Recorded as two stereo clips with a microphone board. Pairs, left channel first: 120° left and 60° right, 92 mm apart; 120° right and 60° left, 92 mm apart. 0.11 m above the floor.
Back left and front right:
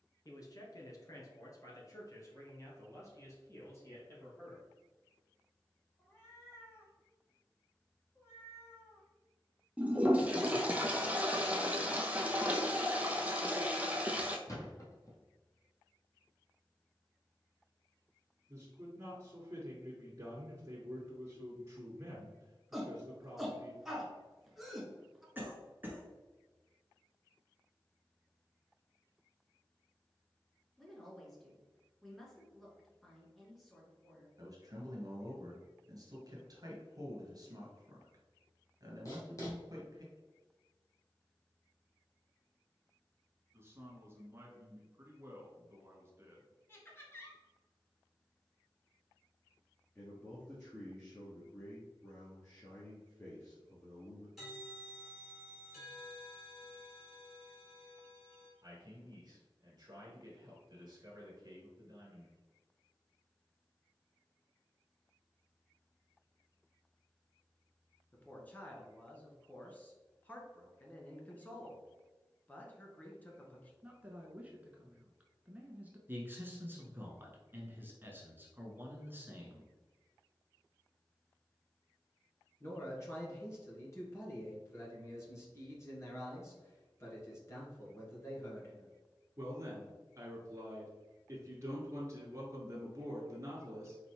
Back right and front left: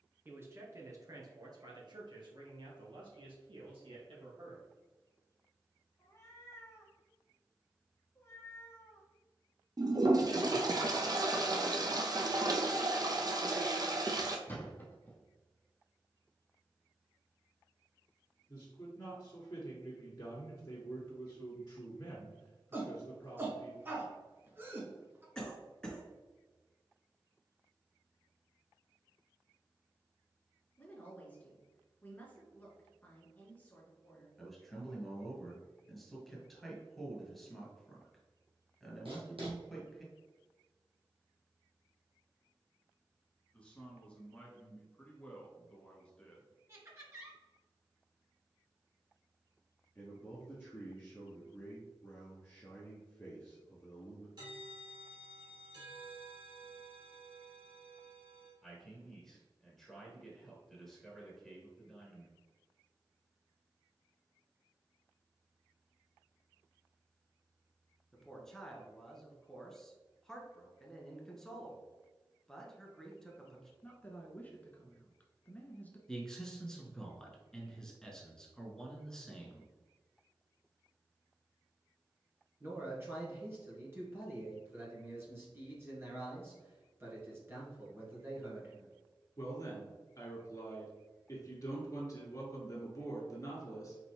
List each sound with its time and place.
0.2 s a man speaking: 115° left, 1.4 m; by 4.7 s 60° left, 3 m
6.0 s a cat meowing: 175° right, 1.2 m
9.8 s a toilet flushing: 15° left, 0.7 m
14.5 s a thud: 170° left, 1.4 m
18.5 s a man speaking: 90° right, 1.7 m
22.7 s a shout: 30° left, 1.2 m
25.4 s a cough: 50° right, 1.4 m
30.8 s a woman speaking: 155° right, 1.8 m
34.4 s a man speaking: 30° right, 1.6 m
39.0 s writing: 70° left, 2 m
43.5 s a man speaking: 60° right, 1.2 m
46.7 s laughter: 85° left, 1.7 m
50.0 s a man speaking: straight behind, 1.5 m
54.4 s a bell: 30° left, 2 m
58.6 s a man speaking: 35° right, 1.5 m
68.1 s a man speaking: 160° left, 1.1 m
73.8 s a woman speaking: 95° right, 1.0 m
76.1 s a man speaking: 45° right, 1.2 m
82.6 s a man speaking: 100° left, 1.9 m
89.4 s a man speaking: 95° right, 1.5 m